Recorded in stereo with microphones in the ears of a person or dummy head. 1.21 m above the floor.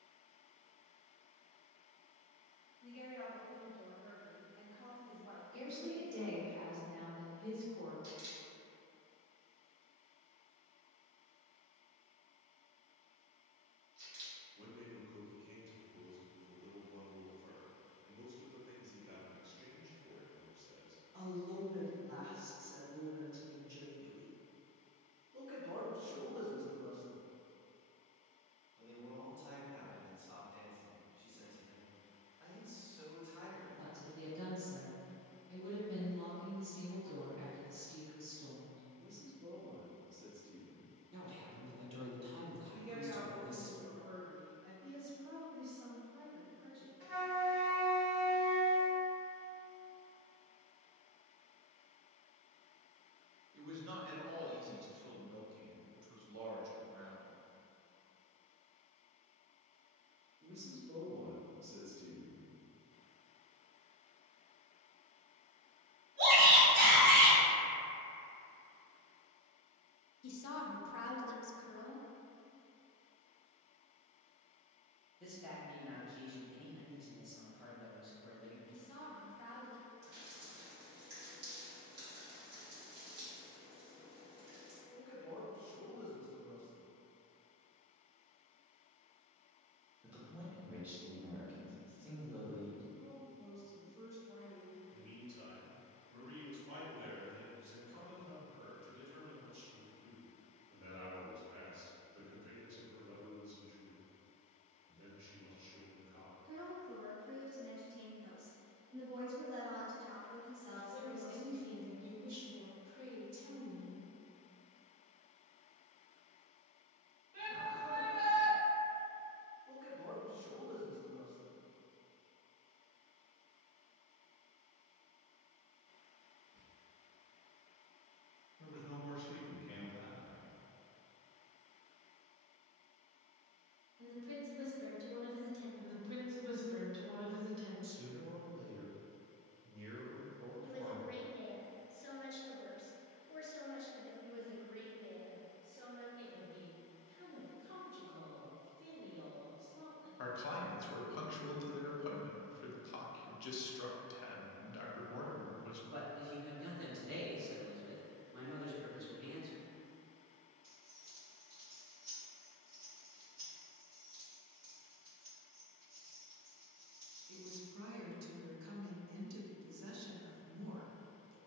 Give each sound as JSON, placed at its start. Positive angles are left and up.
{"t": 2.8, "sound": "a woman speaking", "side_deg": 35, "distance_m": 1.1}
{"t": 5.5, "sound": "a woman speaking", "side_deg": -55, "distance_m": 1.7}
{"t": 8.0, "sound": "a camera shutter", "side_deg": -45, "distance_m": 1.0}
{"t": 14.6, "sound": "a man speaking", "side_deg": -55, "distance_m": 0.7}
{"t": 21.1, "sound": "a woman speaking", "side_deg": -50, "distance_m": 1.2}
{"t": 25.3, "sound": "a man speaking", "side_deg": -85, "distance_m": 1.1}
{"t": 28.8, "sound": "a man speaking", "side_deg": -5, "distance_m": 1.4}
{"t": 33.8, "sound": "a woman speaking", "side_deg": -50, "distance_m": 1.7}
{"t": 39.0, "sound": "a man speaking", "side_deg": -70, "distance_m": 1.3}
{"t": 41.1, "sound": "a man speaking", "side_deg": -25, "distance_m": 0.7}
{"t": 42.7, "sound": "a woman speaking", "side_deg": -30, "distance_m": 0.8}
{"t": 44.8, "sound": "a woman speaking", "side_deg": -55, "distance_m": 0.8}
{"t": 47.0, "sound": "a flute", "side_deg": -65, "distance_m": 1.7}
{"t": 53.5, "sound": "a man speaking", "side_deg": -85, "distance_m": 0.6}
{"t": 60.4, "sound": "a man speaking", "side_deg": -30, "distance_m": 0.5}
{"t": 66.2, "sound": "a shout", "side_deg": -55, "distance_m": 1.8}
{"t": 70.2, "sound": "a woman speaking", "side_deg": 80, "distance_m": 0.5}
{"t": 75.2, "sound": "a man speaking", "side_deg": 0, "distance_m": 0.9}
{"t": 78.7, "sound": "a woman speaking", "side_deg": 25, "distance_m": 0.6}
{"t": 80.0, "sound": "dripping", "side_deg": -55, "distance_m": 1.3}
{"t": 84.9, "sound": "a man speaking", "side_deg": 15, "distance_m": 0.5}
{"t": 90.0, "sound": "a man speaking", "side_deg": -10, "distance_m": 0.6}
{"t": 92.9, "sound": "a woman speaking", "side_deg": -15, "distance_m": 0.6}
{"t": 94.9, "sound": "a man speaking", "side_deg": -55, "distance_m": 1.5}
{"t": 100.7, "sound": "a man speaking", "side_deg": -65, "distance_m": 1.2}
{"t": 106.4, "sound": "a woman speaking", "side_deg": -35, "distance_m": 1.2}
{"t": 110.7, "sound": "a woman speaking", "side_deg": -60, "distance_m": 1.9}
{"t": 117.3, "sound": "a shout", "side_deg": -45, "distance_m": 1.2}
{"t": 119.7, "sound": "a man speaking", "side_deg": 0, "distance_m": 0.6}
{"t": 126.5, "sound": "whispering", "side_deg": -65, "distance_m": 0.6}
{"t": 128.6, "sound": "a man speaking", "side_deg": 50, "distance_m": 0.9}
{"t": 134.0, "sound": "a woman speaking", "side_deg": -60, "distance_m": 1.1}
{"t": 135.8, "sound": "a woman speaking", "side_deg": -30, "distance_m": 1.0}
{"t": 137.8, "sound": "a man speaking", "side_deg": -60, "distance_m": 0.6}
{"t": 140.6, "sound": "a woman speaking", "side_deg": 55, "distance_m": 0.7}
{"t": 144.2, "sound": "a woman speaking", "side_deg": -45, "distance_m": 0.7}
{"t": 146.2, "sound": "a woman speaking", "side_deg": -45, "distance_m": 0.8}
{"t": 150.2, "sound": "a man speaking", "side_deg": 65, "distance_m": 0.5}
{"t": 155.9, "sound": "a man speaking", "side_deg": -85, "distance_m": 1.2}
{"t": 160.6, "sound": "keys jangling", "side_deg": -65, "distance_m": 1.5}
{"t": 167.3, "sound": "a woman speaking", "side_deg": -80, "distance_m": 0.5}